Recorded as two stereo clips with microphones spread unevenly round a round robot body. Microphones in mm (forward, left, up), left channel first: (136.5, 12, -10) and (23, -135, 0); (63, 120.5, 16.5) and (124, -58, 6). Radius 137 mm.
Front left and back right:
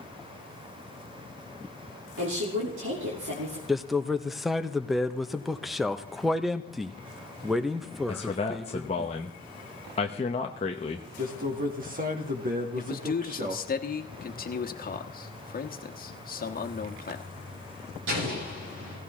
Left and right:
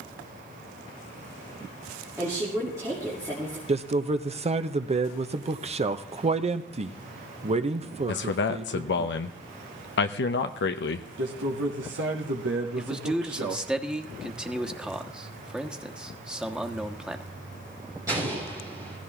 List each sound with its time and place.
2.2 s a woman speaking: 150° right, 3 m
3.7 s a man speaking: 35° right, 1.1 m
8.1 s a man speaking: 115° left, 0.8 m
11.2 s a man speaking: 90° right, 2.5 m
12.8 s a man speaking: 15° left, 1.4 m
18.1 s an explosion: 150° right, 6.5 m